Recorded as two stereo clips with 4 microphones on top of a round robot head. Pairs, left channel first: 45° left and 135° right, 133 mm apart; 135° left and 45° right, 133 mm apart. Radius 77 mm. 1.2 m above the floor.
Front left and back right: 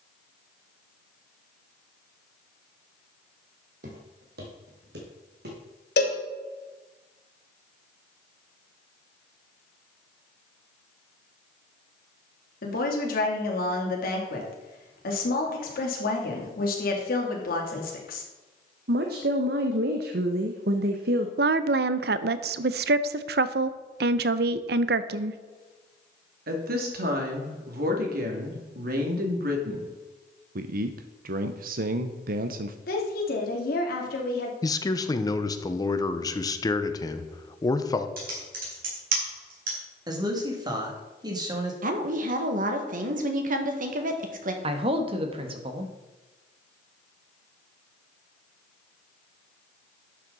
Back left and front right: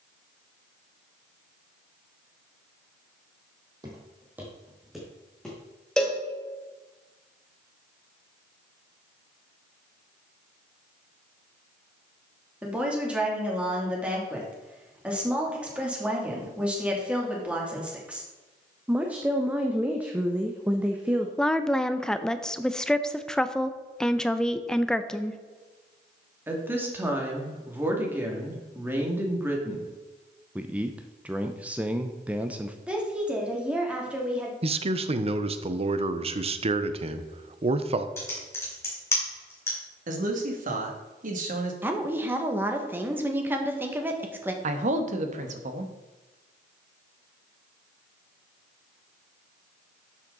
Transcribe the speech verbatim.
The boys were driving along the banquet, a small express wagon which they had filled with blocks and sticks. Much they'll mind me, truly, when they feel lard lamb cutlets with strips of truffle, anchovy, and gherkin. At this time Vortigern reigned in Britain. We eat, drink, sing, dance, and this he did a year after we had. He scarcely noticed the loiterers who stared at him, or thought. As Lucy thought, he'd shown us. Haven't we had a lot of things when you come to think of it? Exclaimed. I hold to the principle.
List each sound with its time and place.
3.8 s footsteps: 105° right, 2.5 m; by 5.6 s 145° right, 4 m
6.0 s a cowbell: 50° left, 1.9 m
12.6 s a woman speaking: 35° left, 2.5 m
18.9 s a woman speaking: 125° right, 0.9 m
21.4 s a woman speaking: 140° right, 0.6 m
26.5 s a woman speaking: 120° right, 2.5 m
30.6 s a man speaking: 125° right, 0.7 m
32.9 s a woman speaking: 35° left, 2.5 m
34.6 s a man speaking: 10° right, 0.9 m
38.2 s typing on a keyboard: 155° right, 4 m
40.1 s a man speaking: 70° right, 2 m
41.8 s a woman speaking: 120° right, 1.6 m
44.6 s a man speaking: 80° right, 1.4 m